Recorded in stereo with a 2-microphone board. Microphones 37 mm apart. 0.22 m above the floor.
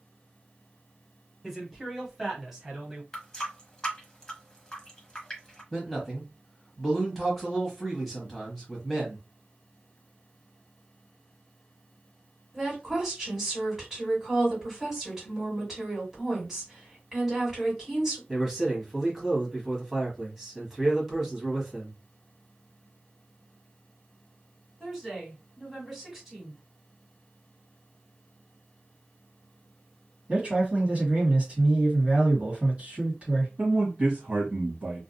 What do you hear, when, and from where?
1.4 s a man speaking: centre (ahead or behind), 1.1 m; by 3.0 s 15° right (ahead or behind), 1.0 m
3.1 s a running tap: 15° left (ahead or behind), 0.8 m
5.7 s a man speaking: 5° left (ahead or behind), 1.1 m
12.5 s a woman speaking: 15° right (ahead or behind), 1.9 m
18.3 s a man speaking: 10° right (ahead or behind), 1.3 m
24.8 s a woman speaking: 5° right (ahead or behind), 1.9 m
30.3 s a man speaking: 35° right (ahead or behind), 1.8 m
33.6 s a man speaking: 30° right (ahead or behind), 1.1 m